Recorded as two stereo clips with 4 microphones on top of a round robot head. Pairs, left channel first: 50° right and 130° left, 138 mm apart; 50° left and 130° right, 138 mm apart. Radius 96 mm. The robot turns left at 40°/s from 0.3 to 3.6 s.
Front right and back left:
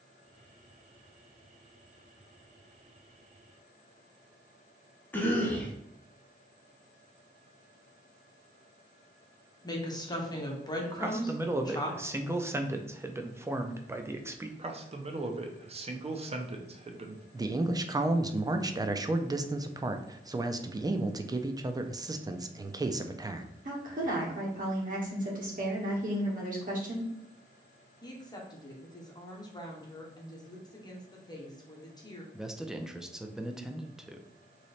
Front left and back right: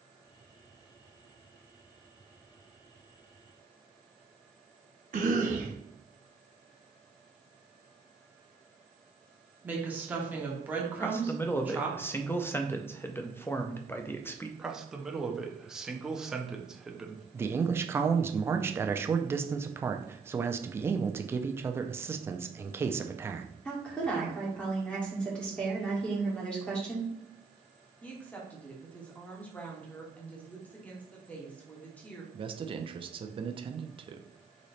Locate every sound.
5.1 s a cough: 125° right, 1.4 m
9.6 s a woman speaking: 65° right, 1.2 m
11.0 s a man speaking: 95° left, 0.5 m
14.6 s a man speaking: 145° left, 0.7 m
17.3 s a man speaking: 170° left, 0.5 m
23.6 s a woman speaking: 135° left, 1.6 m
28.0 s a woman speaking: 20° right, 1.2 m
32.3 s a man speaking: 145° right, 0.6 m